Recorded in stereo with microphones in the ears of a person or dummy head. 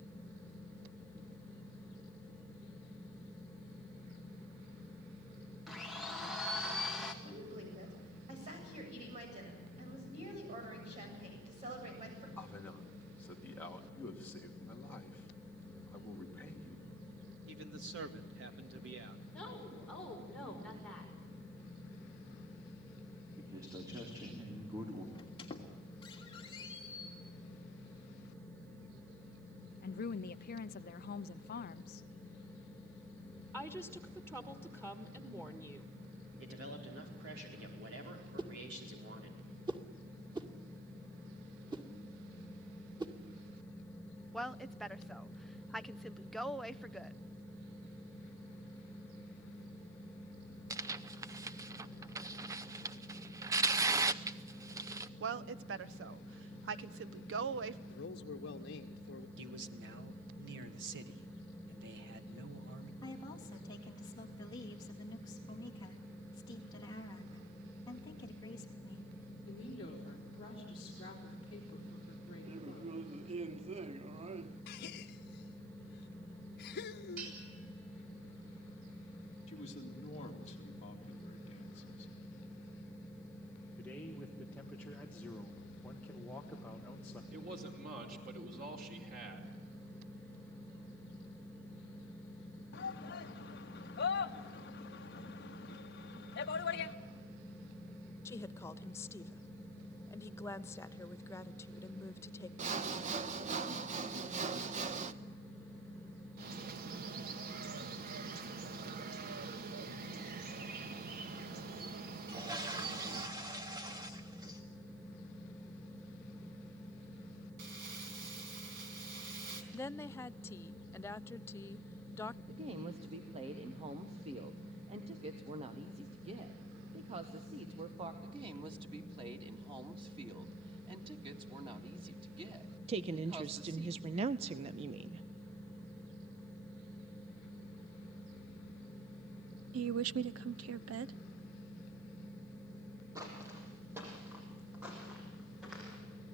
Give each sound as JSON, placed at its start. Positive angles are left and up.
{"t": 5.7, "sound": "a blender", "side_deg": 0, "distance_m": 2.5}
{"t": 7.2, "sound": "a woman speaking", "side_deg": -40, "distance_m": 8.0}
{"t": 12.4, "sound": "a man speaking", "side_deg": 10, "distance_m": 2.5}
{"t": 17.5, "sound": "a man speaking", "side_deg": -70, "distance_m": 1.9}
{"t": 19.3, "sound": "a woman speaking", "side_deg": 5, "distance_m": 6.5}
{"t": 23.4, "sound": "a man speaking", "side_deg": -25, "distance_m": 3.5}
{"t": 25.1, "sound": "a squeak", "side_deg": 25, "distance_m": 2.5}
{"t": 29.8, "sound": "a woman speaking", "side_deg": 45, "distance_m": 0.8}
{"t": 33.5, "sound": "a woman speaking", "side_deg": -10, "distance_m": 1.7}
{"t": 36.4, "sound": "a man speaking", "side_deg": -65, "distance_m": 5.5}
{"t": 38.4, "sound": "a whoosh", "side_deg": -25, "distance_m": 2.0}
{"t": 44.3, "sound": "a woman speaking", "side_deg": 0, "distance_m": 0.6}
{"t": 50.7, "sound": "tearing paper", "side_deg": -20, "distance_m": 0.6}
{"t": 55.2, "sound": "a woman speaking", "side_deg": -75, "distance_m": 1.1}
{"t": 57.9, "sound": "a man speaking", "side_deg": 60, "distance_m": 1.5}
{"t": 59.4, "sound": "a man speaking", "side_deg": -70, "distance_m": 2.0}
{"t": 63.0, "sound": "a woman speaking", "side_deg": 20, "distance_m": 3.0}
{"t": 69.5, "sound": "a woman speaking", "side_deg": 25, "distance_m": 5.0}
{"t": 72.4, "sound": "a man speaking", "side_deg": -35, "distance_m": 0.6}
{"t": 74.7, "sound": "a gasp", "side_deg": 60, "distance_m": 0.9}
{"t": 77.2, "sound": "a bell", "side_deg": -50, "distance_m": 9.5}
{"t": 79.5, "sound": "a man speaking", "side_deg": 35, "distance_m": 2.5}
{"t": 83.8, "sound": "a man speaking", "side_deg": 5, "distance_m": 1.6}
{"t": 87.3, "sound": "a man speaking", "side_deg": -50, "distance_m": 5.0}
{"t": 92.7, "sound": "a shout", "side_deg": 55, "distance_m": 1.2}
{"t": 98.2, "sound": "a woman speaking", "side_deg": 20, "distance_m": 1.2}
{"t": 102.6, "sound": "sawing", "side_deg": -40, "distance_m": 1.2}
{"t": 106.4, "sound": "a bird", "side_deg": -55, "distance_m": 1.3}
{"t": 112.3, "sound": "a toilet flushing", "side_deg": -25, "distance_m": 1.7}
{"t": 117.6, "sound": "crumpling", "side_deg": -65, "distance_m": 3.5}
{"t": 119.7, "sound": "a woman speaking", "side_deg": 15, "distance_m": 0.5}
{"t": 122.5, "sound": "a woman speaking", "side_deg": -35, "distance_m": 1.4}
{"t": 128.2, "sound": "a woman speaking", "side_deg": -30, "distance_m": 2.0}
{"t": 132.9, "sound": "a woman speaking", "side_deg": -35, "distance_m": 0.6}
{"t": 139.7, "sound": "a woman speaking", "side_deg": -80, "distance_m": 0.6}
{"t": 143.2, "sound": "footsteps", "side_deg": -20, "distance_m": 4.0}